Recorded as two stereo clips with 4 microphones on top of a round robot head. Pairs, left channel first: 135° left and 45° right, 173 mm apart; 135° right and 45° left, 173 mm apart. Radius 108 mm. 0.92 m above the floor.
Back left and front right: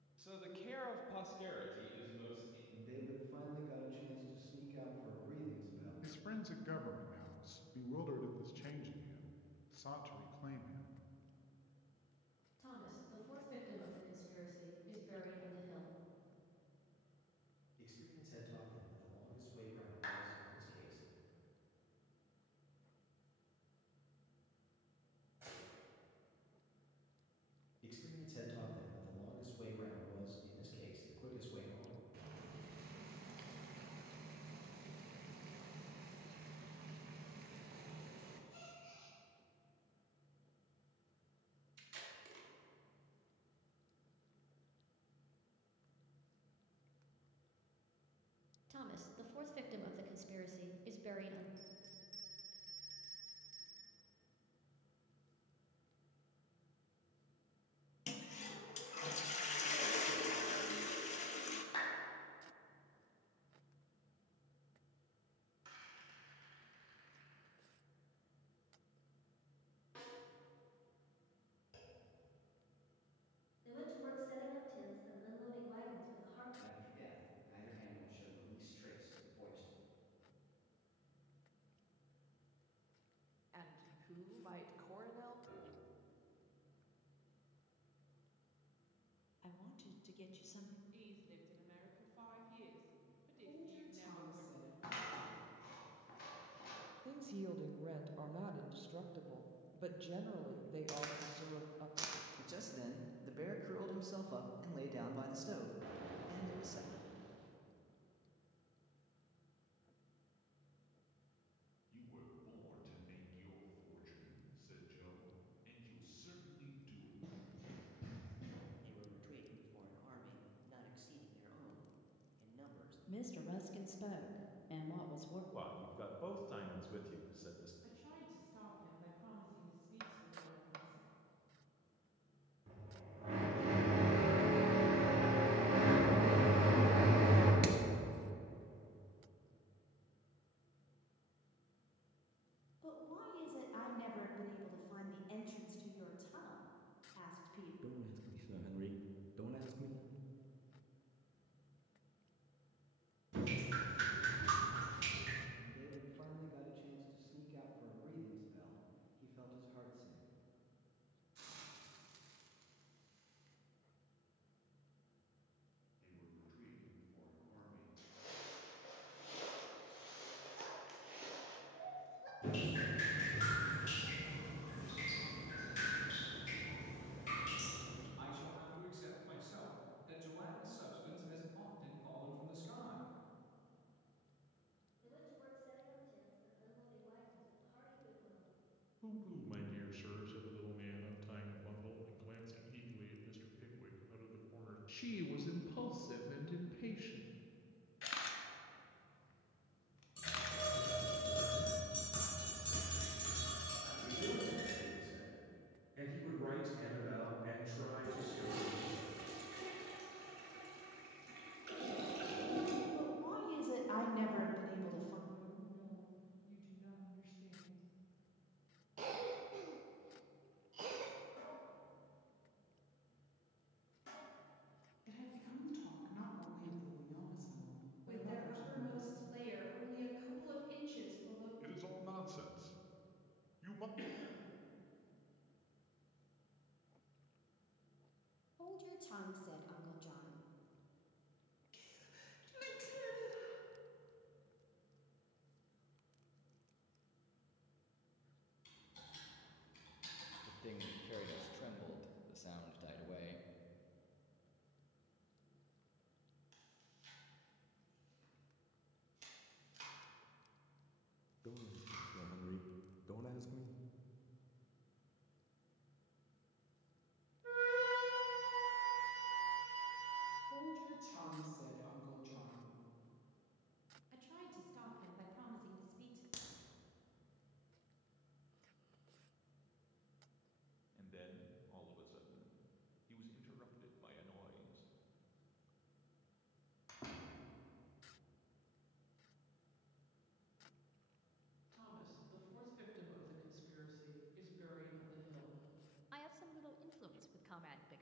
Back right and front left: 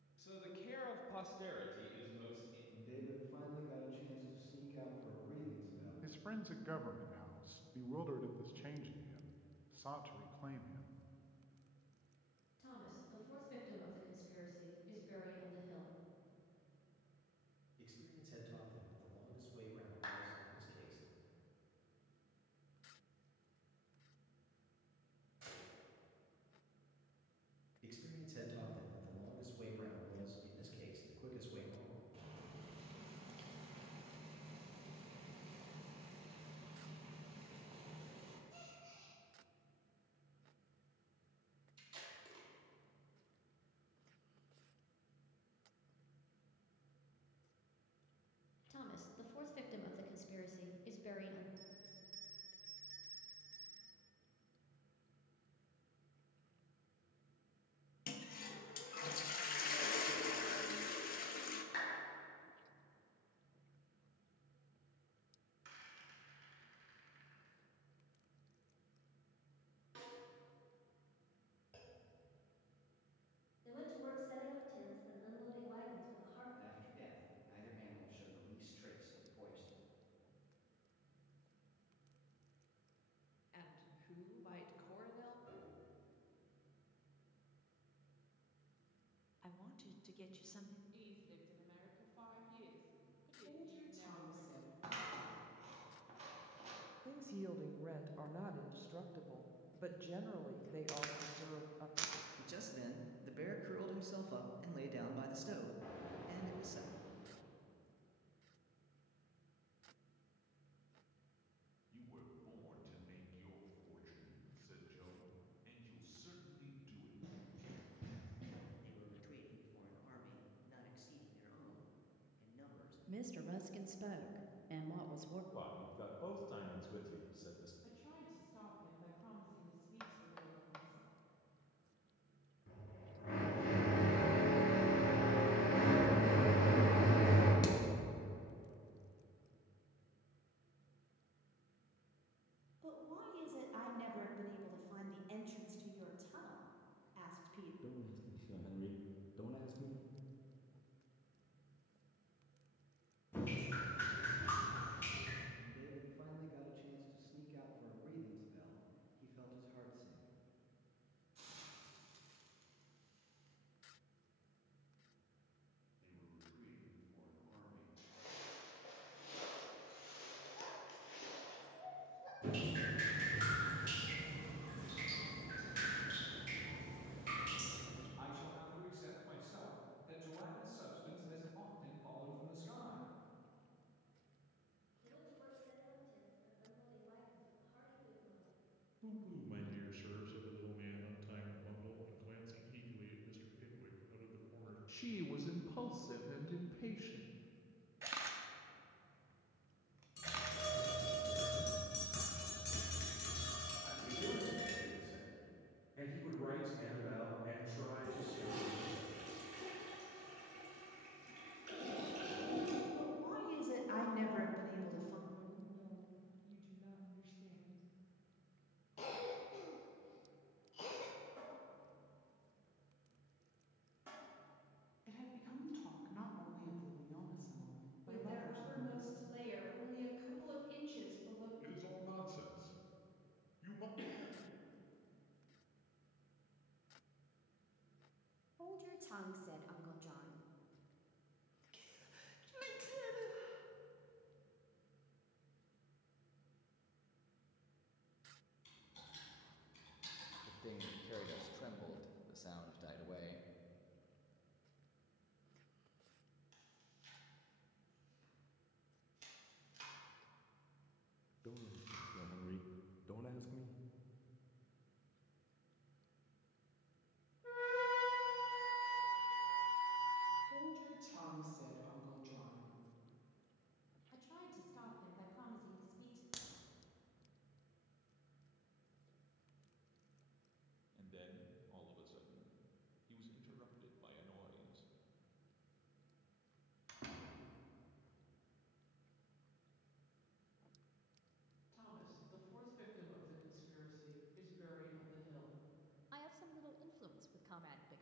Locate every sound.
0.2 s a man speaking: 130° right, 1.5 m; by 2.6 s 75° left, 2 m
2.7 s a man speaking: 85° right, 2.5 m
6.0 s a man speaking: 125° left, 0.7 m
12.6 s a woman speaking: 155° right, 1.9 m
17.8 s a man speaking: 105° left, 2.5 m
20.0 s a clap: 160° left, 2 m
25.4 s a gunshot: 30° left, 1.0 m
27.8 s a man speaking: 75° left, 1.3 m
32.1 s boiling: 15° right, 0.8 m
38.5 s a gasp: 115° left, 3 m
41.8 s tape being pulled: 20° right, 1.2 m
48.7 s a woman speaking: 90° right, 0.8 m
51.6 s a bell: 10° left, 0.8 m
58.1 s a toilet flushing: 175° right, 0.6 m
61.7 s a clap: 165° right, 2.5 m
65.7 s a rattle: 20° left, 1.3 m
70.0 s a snare drum: 50° left, 2 m
71.7 s a clunk: 145° left, 1.4 m
73.7 s a woman speaking: 155° left, 2.5 m
76.5 s a man speaking: 145° left, 1.8 m
83.5 s a woman speaking: 115° right, 0.8 m
85.5 s a piano: 120° left, 2.5 m
89.4 s a woman speaking: 140° left, 0.8 m
90.9 s a woman speaking: 5° right, 1.1 m
93.4 s a woman speaking: 155° left, 3 m
94.8 s scissors: 95° left, 1.3 m
97.0 s a woman speaking: 25° right, 0.8 m
100.9 s a crack: 25° left, 0.6 m
102.4 s a man speaking: 25° left, 0.8 m
105.8 s an explosion: 60° right, 0.8 m
111.9 s a man speaking: 115° left, 1.5 m
117.2 s running footsteps: 40° left, 1.5 m; by 118.6 s 105° left, 2.5 m
118.8 s a man speaking: 105° right, 1.1 m
123.1 s a woman speaking: 80° left, 0.7 m
125.5 s a man speaking: 150° right, 0.8 m
127.8 s a woman speaking: 65° right, 1.1 m
130.0 s knocking: 50° right, 0.6 m
132.7 s a drill: 100° right, 1.8 m
137.6 s hammering: 70° right, 0.7 m
142.8 s a woman speaking: 85° left, 1.2 m
147.8 s a man speaking: 70° right, 0.6 m
153.3 s dripping: 55° right, 0.7 m
155.6 s a man speaking: 15° left, 0.9 m
161.3 s a hiss: 15° right, 0.8 m
166.0 s a man speaking: 105° left, 2 m
168.0 s footsteps: 170° left, 3 m; by 171.6 s 105° right, 1.4 m
170.6 s a child speaking: 70° right, 2 m
172.4 s dripping: 85° left, 1.5 m
178.2 s a man speaking: 30° right, 2.5 m
185.0 s a woman speaking: 55° left, 1.8 m
189.0 s a man speaking: 50° left, 1.3 m
194.9 s a woman speaking: 155° left, 0.6 m
198.0 s a camera shutter: 120° left, 0.6 m
200.2 s tapping: 165° right, 2 m
203.8 s a man speaking: 65° right, 2.5 m
208.0 s a toilet flushing: 10° right, 2 m
212.9 s a woman speaking: 165° right, 1.3 m
215.3 s a woman speaking: 105° left, 1.0 m
219.0 s a cough: 85° right, 0.6 m
221.4 s a cupboard door: 120° left, 2.5 m
225.1 s a woman speaking: 145° left, 1.3 m
228.1 s a woman speaking: 20° right, 2 m
231.6 s a man speaking: 135° right, 1.3 m
234.0 s a cough: 165° left, 1.8 m
238.6 s a woman speaking: 110° left, 0.9 m
241.7 s a sneeze: 125° left, 1.2 m
248.7 s typing on a keyboard: 175° left, 2.5 m
250.5 s a man speaking: 165° left, 0.7 m
256.5 s chewing: straight ahead, 1.5 m
261.4 s a man speaking: 160° left, 0.6 m
267.4 s a flute: 55° right, 2.5 m
270.5 s a woman speaking: 85° left, 2.5 m
274.1 s a woman speaking: 70° right, 1.0 m
276.3 s a crack: 135° left, 1.0 m
280.9 s a man speaking: 65° left, 0.9 m
286.9 s a door slam: 60° left, 1.1 m
291.7 s a woman speaking: 60° right, 2 m
296.1 s a woman speaking: 35° left, 0.5 m